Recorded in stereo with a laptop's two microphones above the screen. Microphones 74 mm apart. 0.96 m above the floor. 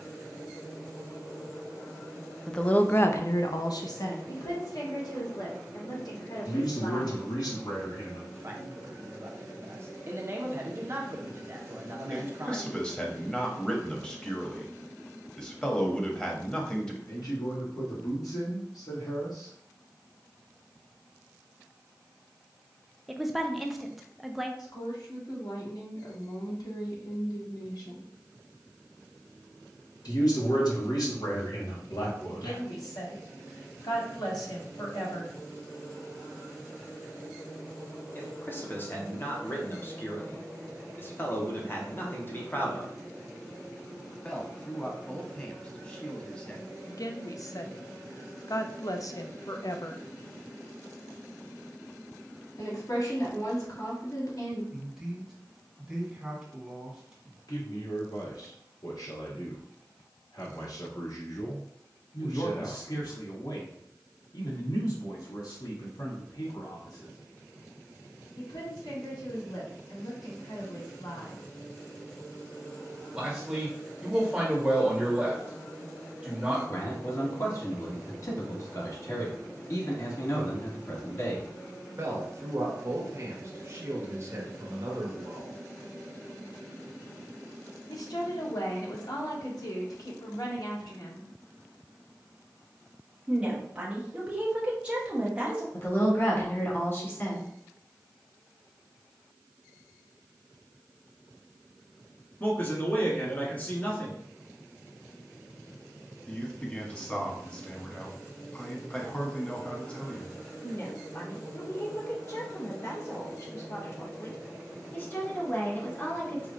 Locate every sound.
2.5 s a woman speaking: 5° left (ahead or behind), 0.6 m; by 4.2 s 70° left (ahead or behind), 0.9 m
4.3 s a woman speaking: 75° left (ahead or behind), 1.6 m
6.5 s a man speaking: 75° left (ahead or behind), 2 m
8.3 s a man speaking: 40° right (ahead or behind), 1.0 m
12.1 s a man speaking: 10° left (ahead or behind), 1.3 m
17.1 s a man speaking: 70° left (ahead or behind), 2.5 m
23.1 s a woman speaking: 5° right (ahead or behind), 0.6 m
24.6 s a woman speaking: 65° left (ahead or behind), 1.9 m
30.1 s a man speaking: 70° left (ahead or behind), 1.8 m
32.3 s a woman speaking: 75° left (ahead or behind), 2 m
38.1 s a man speaking: 30° left (ahead or behind), 1.0 m
44.2 s a man speaking: 15° left (ahead or behind), 1.4 m
46.8 s a woman speaking: 55° left (ahead or behind), 0.6 m
52.6 s a woman speaking: 50° left (ahead or behind), 1.7 m
54.7 s a man speaking: 10° right (ahead or behind), 1.7 m
57.5 s a man speaking: 60° left (ahead or behind), 2 m
62.1 s a man speaking: 75° left (ahead or behind), 1.5 m
68.4 s a woman speaking: 75° left (ahead or behind), 2 m
73.1 s a man speaking: 15° right (ahead or behind), 1.4 m
76.7 s a man speaking: 50° left (ahead or behind), 1.8 m
82.0 s a man speaking: 40° right (ahead or behind), 1.1 m
87.9 s a woman speaking: 70° left (ahead or behind), 1.8 m
93.3 s a woman speaking: 15° right (ahead or behind), 0.9 m
95.7 s a woman speaking: 35° left (ahead or behind), 2.5 m
102.4 s a man speaking: 25° left (ahead or behind), 2 m
106.3 s a man speaking: 15° left (ahead or behind), 1.5 m
110.6 s a woman speaking: 45° left (ahead or behind), 2 m
114.9 s a woman speaking: 30° left (ahead or behind), 2 m